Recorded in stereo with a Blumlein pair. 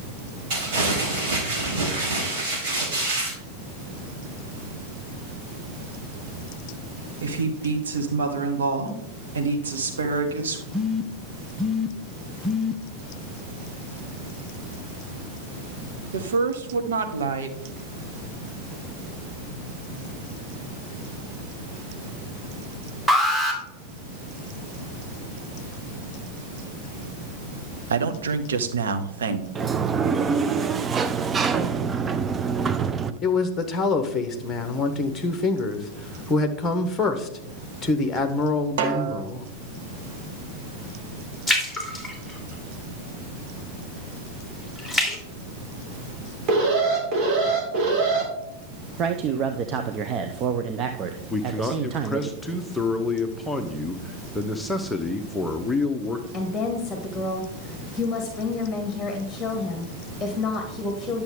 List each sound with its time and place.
0.5 s crumpling: 50° right, 4.5 m
7.2 s a woman speaking: 70° right, 2 m
10.7 s a phone buzzing: 10° left, 0.6 m
16.1 s a woman speaking: 65° right, 1.3 m
23.1 s an alarm: straight ahead, 2.5 m
27.9 s a man speaking: 65° right, 1.1 m
29.6 s a sliding door: 20° right, 0.6 m
33.2 s a man speaking: 20° left, 1.2 m
38.8 s a snare drum: 55° right, 1.2 m
41.5 s a splash: straight ahead, 3 m
46.5 s an alarm: 35° right, 3 m
49.0 s a man speaking: 30° right, 0.8 m
51.3 s a man speaking: 5° left, 0.9 m
56.3 s a woman speaking: 15° left, 2.0 m